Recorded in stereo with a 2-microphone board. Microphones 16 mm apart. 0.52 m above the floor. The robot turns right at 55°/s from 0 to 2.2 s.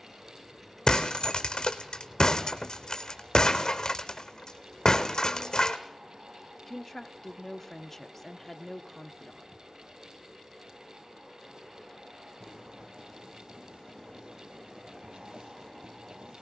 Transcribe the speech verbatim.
He contracted no friendships and had no confidant.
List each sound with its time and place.
0.9 s breaking glass: 55° left (ahead or behind), 1.5 m; by 5.8 s 45° left (ahead or behind), 1.5 m
6.7 s a woman speaking: 15° left (ahead or behind), 1.0 m
12.4 s boiling: 85° right, 5 m